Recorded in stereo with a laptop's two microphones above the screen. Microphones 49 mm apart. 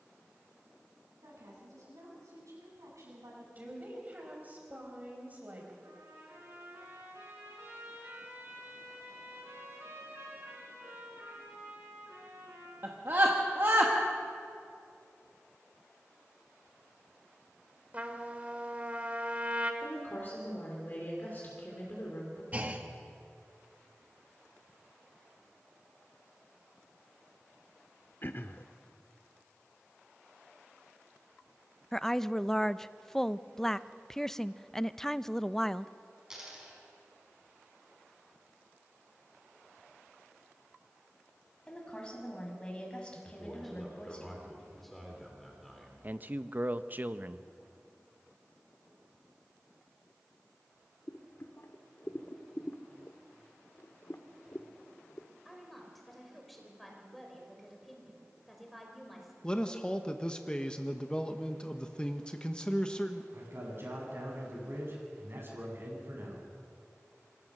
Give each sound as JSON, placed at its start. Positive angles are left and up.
{"t": 1.2, "sound": "a woman speaking", "side_deg": -85, "distance_m": 9.5}
{"t": 3.5, "sound": "a woman speaking", "side_deg": -35, "distance_m": 4.5}
{"t": 5.8, "sound": "a trumpet", "side_deg": -65, "distance_m": 9.5}
{"t": 12.8, "sound": "a scream", "side_deg": -50, "distance_m": 1.6}
{"t": 17.9, "sound": "a trumpet", "side_deg": -25, "distance_m": 2.0}
{"t": 19.8, "sound": "a woman speaking", "side_deg": 35, "distance_m": 3.5}
{"t": 22.5, "sound": "a clunk", "side_deg": -25, "distance_m": 1.9}
{"t": 28.2, "sound": "throat clearing", "side_deg": 40, "distance_m": 0.8}
{"t": 31.9, "sound": "a woman speaking", "side_deg": 10, "distance_m": 0.6}
{"t": 36.3, "sound": "a dropped coin", "side_deg": -15, "distance_m": 5.0}
{"t": 41.7, "sound": "a woman speaking", "side_deg": 20, "distance_m": 6.5}
{"t": 43.2, "sound": "a man speaking", "side_deg": 5, "distance_m": 3.5}
{"t": 46.0, "sound": "a man speaking", "side_deg": -35, "distance_m": 0.9}
{"t": 51.1, "sound": "boiling", "side_deg": 55, "distance_m": 1.3}
{"t": 55.5, "sound": "a woman speaking", "side_deg": 5, "distance_m": 5.0}
{"t": 59.4, "sound": "a man speaking", "side_deg": 20, "distance_m": 1.2}
{"t": 63.3, "sound": "a man speaking", "side_deg": -45, "distance_m": 8.0}